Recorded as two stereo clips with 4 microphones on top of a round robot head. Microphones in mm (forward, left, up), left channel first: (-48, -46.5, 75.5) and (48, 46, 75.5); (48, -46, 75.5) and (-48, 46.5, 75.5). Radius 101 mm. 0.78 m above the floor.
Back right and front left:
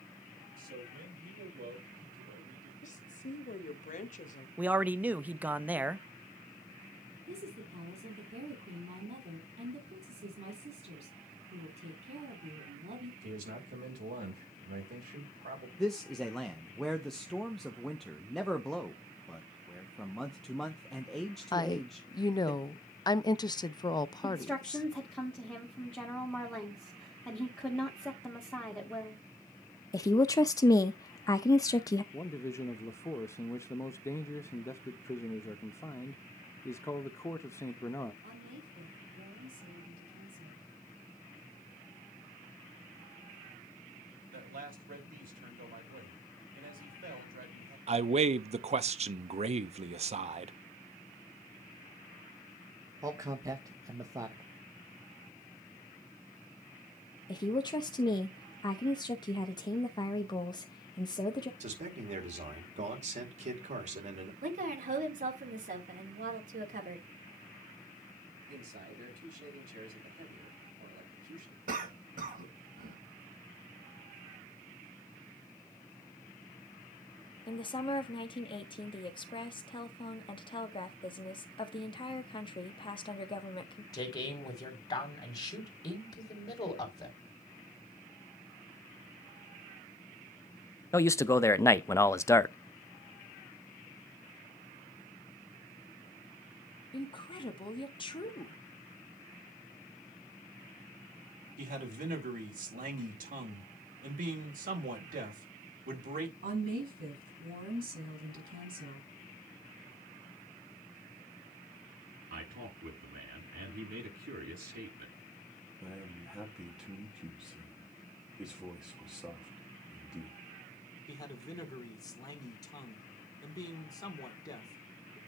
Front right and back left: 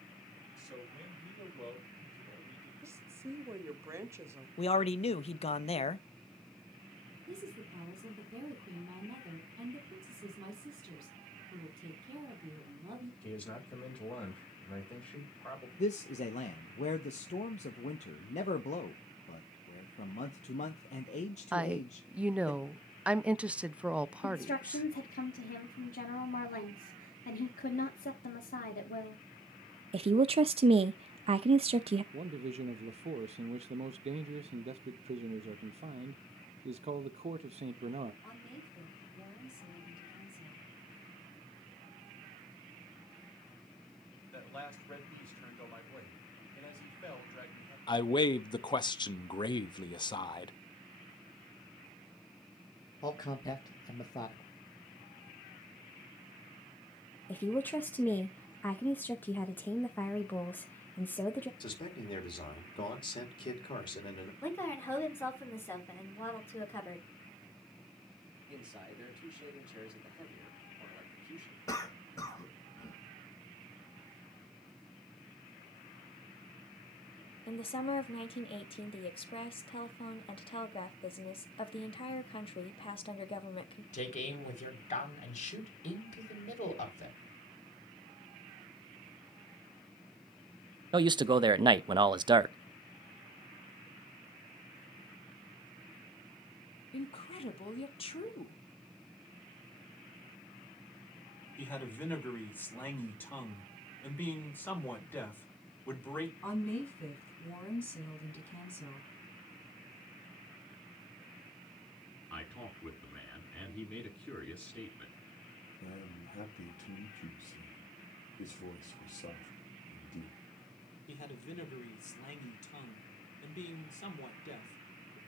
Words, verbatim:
So when he awoke, he didn't see where your branches are. We already knew he'd gone there. This is the palace of the Fairy Queen, my mother, and the princesses, my sisters, who will take care of you and love you. He has not come in to lunch, and I think she probably... This is a land where the storms of winter never blow, but where from month to month and age to I, age... You know, I'm interested for all parties. Instructions had come to him from General Marlanx, and he could not set them aside at will. If you will trust me, I can instruct you. One division of La Force in which the most dangerous and desperate prisoners are confined is called the Court of Saint Bernard. On May fifth, Rome sailed into council. That last red beast turned on my blade, and as he fell, dragging him... I waved the question gravely aside. All compact and methodical. If you will trust me, I can instruct you how to tame the fiery bulls and sew the... Suspecting their design, Gaunt sent Kit Carson and an... Blinkhorn hove himself from the sofa and waddled to a cupboard. Inside, there are two shaving chairs at the heavier, or electrocution. In the summer of nineteen eighteen, the express, telephone, and telegraph business of the entire country passed under government control. Take aim with your gun and shoot into the middle of them. No use to go there at night when all is dark. Incredible yet true. He had a vinegary, slangy tongue, and being somewhat deaf, would break... On May fifth, Warren sailed into Canso. I talked with the man, and he made a curious statement. I am happy to meet you, sir. His voice was soft and deep. He had a vinegary, slangy tongue, and being somewhat deaf,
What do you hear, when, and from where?
0.6 s a man speaking: 50° left, 5.5 m
2.8 s a woman speaking: 155° right, 1.2 m
4.6 s a man speaking: 30° right, 0.7 m
7.3 s a woman speaking: 75° left, 2.5 m
13.2 s a man speaking: 35° left, 3 m
15.8 s a man speaking: 50° right, 0.8 m
21.5 s a woman speaking: 150° right, 0.5 m
24.2 s a woman speaking: 55° right, 1.6 m
29.9 s a woman speaking: 165° left, 0.5 m
32.1 s a man speaking: 160° left, 0.7 m
38.2 s a woman speaking: 50° left, 5.5 m
44.3 s a man speaking: 35° left, 5 m
47.9 s a man speaking: 10° left, 0.7 m
53.0 s a man speaking: 5° right, 1.1 m
57.3 s a woman speaking: 110° right, 0.9 m
61.6 s a man speaking: 10° left, 2.5 m
64.4 s a woman speaking: 30° left, 3 m
68.5 s a man speaking: 55° left, 6 m
71.7 s a cough: 25° left, 4 m
77.5 s a woman speaking: 90° right, 1.5 m
83.9 s a man speaking: 75° right, 2.5 m
90.9 s a man speaking: 170° left, 0.6 m
96.9 s a woman speaking: 85° right, 1.5 m
101.6 s a man speaking: 30° left, 3 m
106.4 s a woman speaking: 35° left, 6 m
112.3 s a man speaking: 35° left, 6 m
115.8 s a man speaking: 40° right, 1.5 m
121.1 s a man speaking: 75° right, 1.9 m